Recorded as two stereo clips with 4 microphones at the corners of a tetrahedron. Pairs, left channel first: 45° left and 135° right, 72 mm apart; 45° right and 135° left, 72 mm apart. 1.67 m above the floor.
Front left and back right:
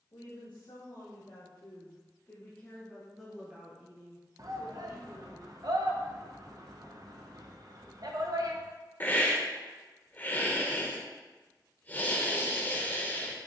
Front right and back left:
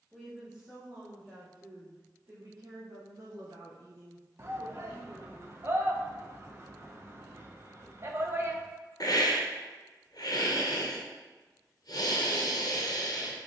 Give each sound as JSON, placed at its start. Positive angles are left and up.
{"t": 0.1, "sound": "a woman speaking", "azimuth_deg": 55, "distance_m": 1.8}
{"t": 4.4, "sound": "a shout", "azimuth_deg": -170, "distance_m": 0.7}
{"t": 9.0, "sound": "a hiss", "azimuth_deg": -20, "distance_m": 0.7}